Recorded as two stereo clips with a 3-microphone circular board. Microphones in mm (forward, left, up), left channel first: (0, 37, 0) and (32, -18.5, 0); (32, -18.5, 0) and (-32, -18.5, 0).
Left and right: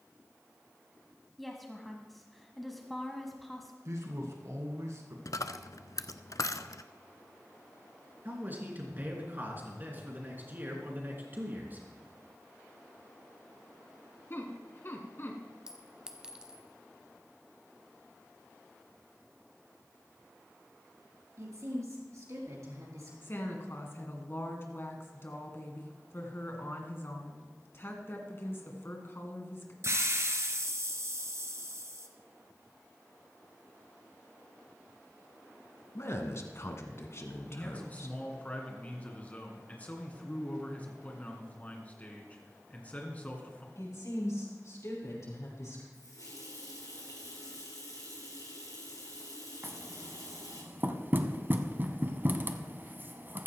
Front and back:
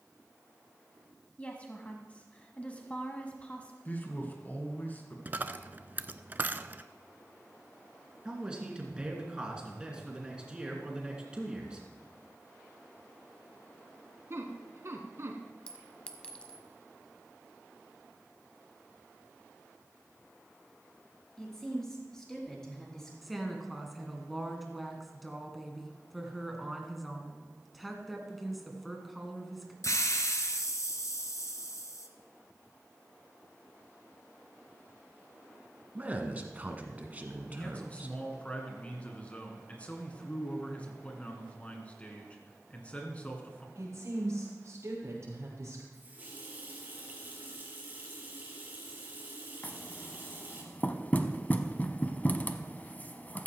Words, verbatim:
Yes, Your Highness, and as far as possible. This was always the... How was he to bear the cost of this for the next year or the next two years? Hmm, hmm, hmm. It seems stupid to have this. Santa Claus had a large wax doll baby for her on his arm, tucked up against the fur collar of his... Man, there's a contradiction in terms. He has a small private means of his own, and so he threw over his appointment on the flying stage and set himself to... It seems stupid to have this...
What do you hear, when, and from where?
1.4 s a woman speaking: 30° left, 1.0 m
3.9 s a man speaking: 50° right, 2.5 m
5.2 s a dropped coin: 125° left, 0.5 m
8.2 s a man speaking: 110° right, 3 m
14.3 s laughter: 160° left, 1.9 m
15.7 s a clink: 15° right, 0.9 m
21.4 s a woman speaking: 80° right, 4 m
23.2 s a woman speaking: 90° left, 2 m
29.8 s a hiss: 25° right, 1.1 m
36.0 s a man speaking: 125° left, 1.5 m
37.5 s a man speaking: 60° left, 2 m
43.8 s a woman speaking: 145° left, 5.5 m
45.9 s a running tap: 125° left, 3 m
49.6 s knocking: 40° right, 0.8 m